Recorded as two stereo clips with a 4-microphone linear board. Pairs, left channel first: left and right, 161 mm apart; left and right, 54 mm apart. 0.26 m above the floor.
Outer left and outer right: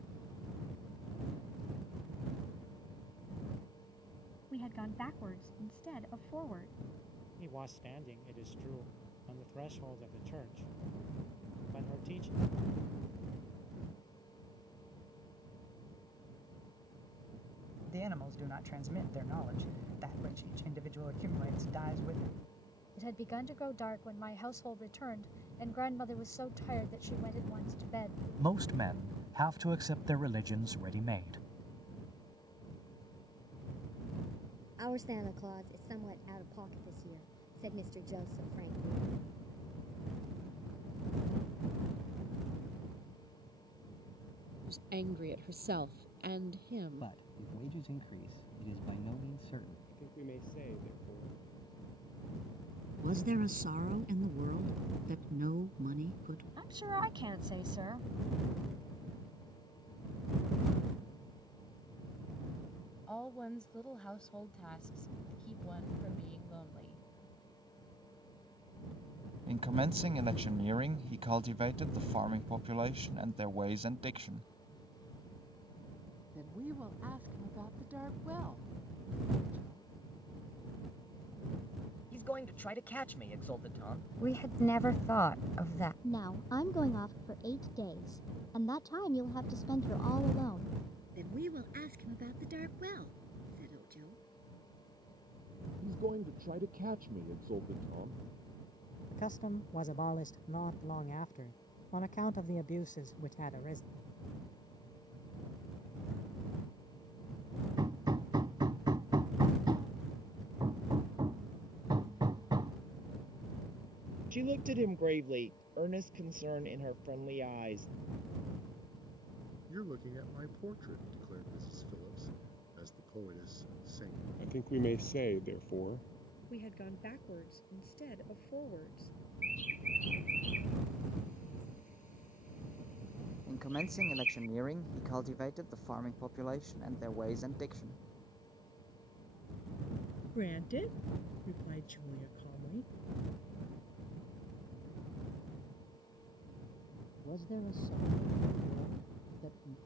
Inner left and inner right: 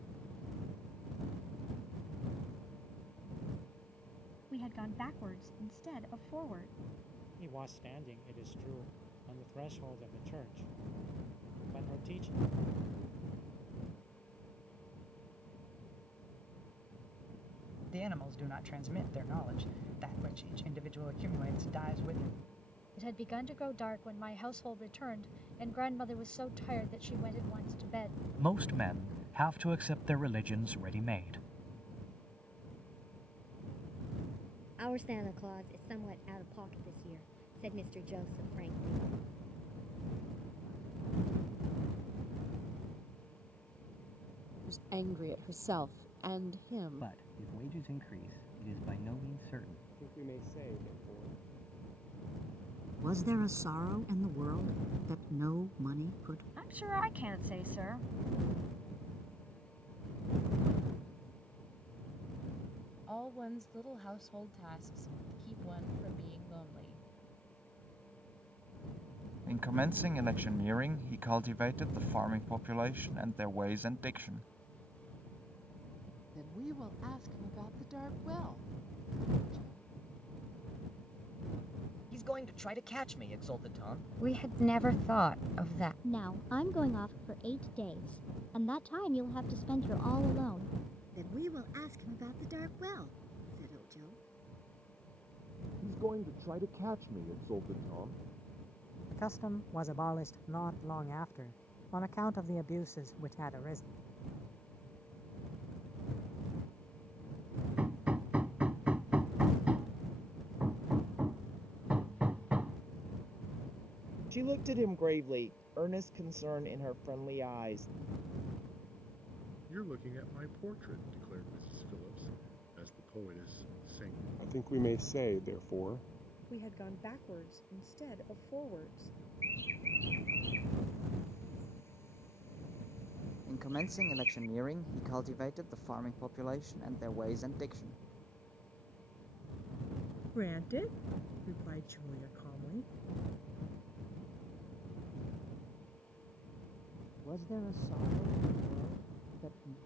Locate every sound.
4.5 s a woman speaking: 5° left (ahead or behind)
7.4 s a man speaking: centre (ahead or behind)
17.9 s a man speaking: 20° right (ahead or behind)
23.0 s a woman speaking: 20° left (ahead or behind)
28.4 s a man speaking: 25° right (ahead or behind)
34.8 s a woman speaking: 20° right (ahead or behind)
44.7 s a woman speaking: 80° right
47.0 s a man speaking: 40° left (ahead or behind)
49.9 s a man speaking: 60° left (ahead or behind)
53.0 s a woman speaking: 65° right (ahead or behind)
56.6 s a woman speaking: 30° right (ahead or behind)
63.1 s a woman speaking: 5° left (ahead or behind)
69.5 s a man speaking: 40° right (ahead or behind)
76.3 s a woman speaking: 10° right (ahead or behind)
82.1 s a man speaking: 10° left (ahead or behind)
84.2 s a woman speaking: 15° left (ahead or behind)
86.0 s a woman speaking: 20° left (ahead or behind)
91.2 s a woman speaking: 75° right (ahead or behind)
95.8 s a man speaking: 60° right (ahead or behind)
99.1 s a man speaking: 50° left (ahead or behind)
107.8 s hammering: 25° right (ahead or behind)
114.3 s a woman speaking: 60° right (ahead or behind)
119.7 s a man speaking: 25° right (ahead or behind)
124.4 s a man speaking: 70° left (ahead or behind)
126.5 s a woman speaking: 75° left (ahead or behind)
129.4 s a bird: 55° left (ahead or behind)
133.5 s a man speaking: centre (ahead or behind)
140.3 s a woman speaking: 55° left (ahead or behind)
147.2 s a woman speaking: 60° left (ahead or behind)